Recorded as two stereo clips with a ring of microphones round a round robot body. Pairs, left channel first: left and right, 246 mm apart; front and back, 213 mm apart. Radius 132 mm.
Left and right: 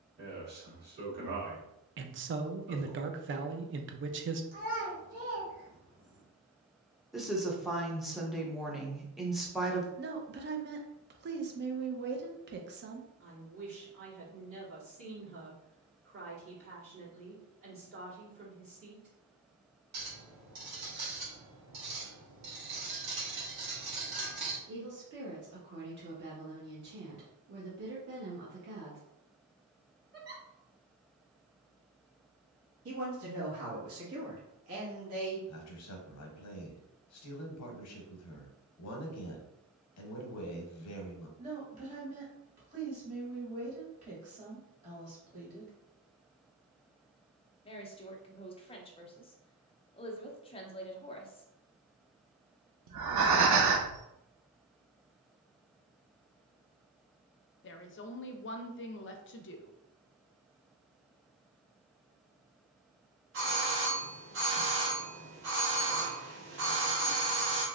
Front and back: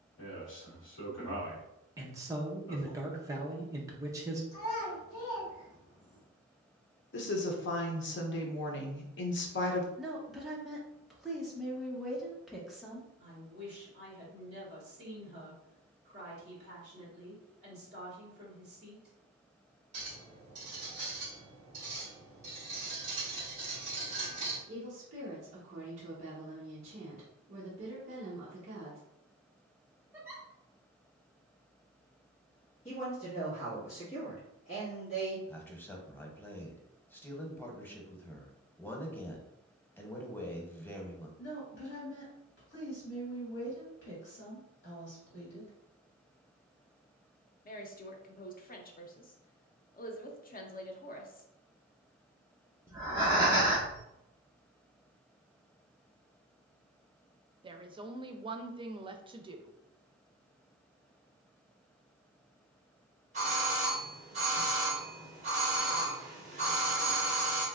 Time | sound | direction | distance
0.2 | a man speaking | 40° right | 1.5 m
2.0 | a man speaking | 110° right | 0.5 m
4.5 | a child speaking | 35° right | 1.4 m
7.1 | a woman speaking | straight ahead | 0.8 m
10.0 | a woman speaking | 95° right | 0.7 m
13.2 | a woman speaking | 120° right | 1.9 m
19.9 | a clink | 115° right | 1.5 m
24.7 | a woman speaking | 125° right | 0.8 m
30.1 | a giggle | 105° right | 1.0 m
32.9 | a man speaking | 60° right | 1.5 m
35.5 | a man speaking | 80° left | 0.8 m
41.4 | a woman speaking | 30° right | 1.9 m
47.6 | a woman speaking | 30° left | 0.7 m
52.9 | breathing | 100° right | 0.5 m
57.6 | a woman speaking | 115° left | 0.5 m
63.3 | a doorbell | 120° right | 1.6 m